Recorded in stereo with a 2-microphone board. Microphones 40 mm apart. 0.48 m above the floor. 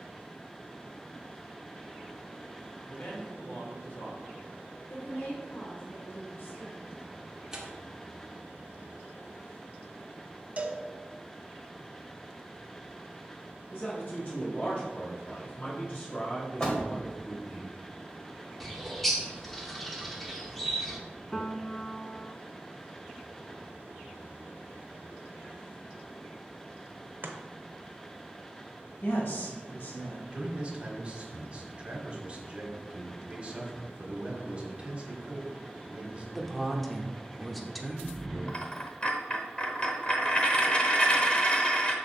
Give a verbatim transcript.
The man from the lawn was off. But the maid paused and a little skirt. This attitude to a large part of life might be described as one of good deeds. Yes, it's uh, during this time, Missus Prince, the trappers were subjected to big suffering, for the weather was intensely cold. The parting was eternal.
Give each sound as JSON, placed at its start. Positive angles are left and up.
{"t": 2.9, "sound": "a man speaking", "side_deg": 40, "distance_m": 1.8}
{"t": 4.9, "sound": "a woman speaking", "side_deg": 60, "distance_m": 1.6}
{"t": 7.5, "sound": "tearing paper", "side_deg": -15, "distance_m": 1.2}
{"t": 10.6, "sound": "a cowbell", "side_deg": -35, "distance_m": 0.7}
{"t": 13.7, "sound": "a man speaking", "side_deg": 40, "distance_m": 1.8}
{"t": 16.6, "sound": "a door slam", "side_deg": 20, "distance_m": 1.3}
{"t": 18.6, "sound": "a bird", "side_deg": 0, "distance_m": 0.7}
{"t": 21.3, "sound": "a piano", "side_deg": 15, "distance_m": 0.7}
{"t": 27.2, "sound": "chopping", "side_deg": -60, "distance_m": 0.8}
{"t": 29.0, "sound": "a woman speaking", "side_deg": 55, "distance_m": 1.9}
{"t": 30.3, "sound": "a man speaking", "side_deg": -30, "distance_m": 1.2}
{"t": 36.4, "sound": "a woman speaking", "side_deg": 0, "distance_m": 0.7}
{"t": 38.5, "sound": "a dropped coin", "side_deg": 30, "distance_m": 0.8}